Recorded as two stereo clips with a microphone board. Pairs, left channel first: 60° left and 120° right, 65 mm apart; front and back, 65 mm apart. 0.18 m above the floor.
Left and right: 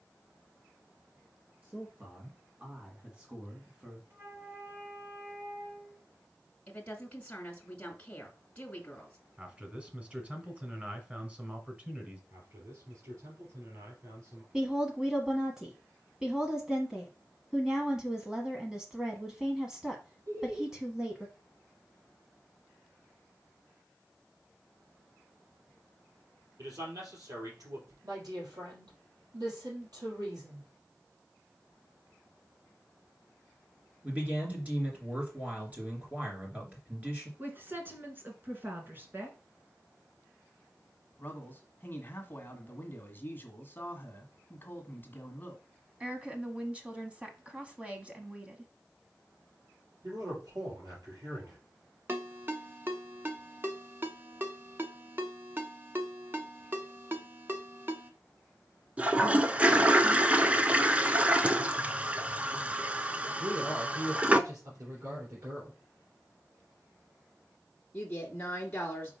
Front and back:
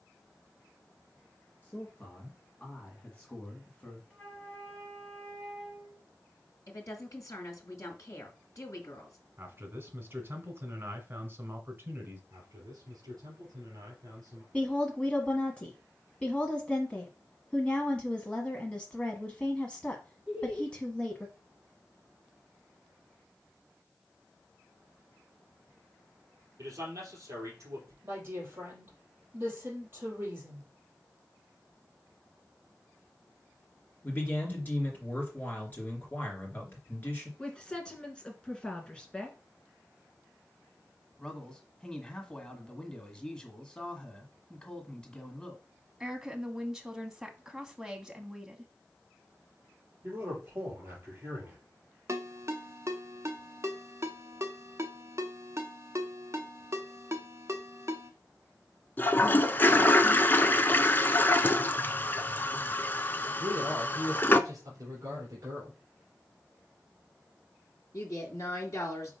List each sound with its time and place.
1.6 s a man speaking: 65° right, 2.5 m; by 4.0 s 50° right, 1.5 m
4.1 s a flute: 75° right, 2.5 m
6.7 s a woman speaking: 10° right, 1.8 m
9.4 s a man speaking: 175° right, 1.6 m
12.3 s a man speaking: 160° right, 4 m
14.5 s a woman speaking: 50° right, 1.1 m
20.3 s laughter: 110° right, 1.9 m
26.6 s a man speaking: 140° right, 4 m
28.0 s a woman speaking: 125° right, 4.5 m
34.0 s a man speaking: 60° right, 3 m
37.4 s a woman speaking: 75° right, 2 m
41.2 s a man speaking: 65° left, 1.6 m
46.0 s a woman speaking: 110° right, 1.0 m
50.0 s a man speaking: 125° right, 4.5 m
52.1 s a ringtone: 165° right, 0.9 m
59.0 s a toilet flushing: 55° right, 0.5 m
63.4 s a man speaking: 145° right, 3.5 m
67.9 s a woman speaking: 10° right, 1.5 m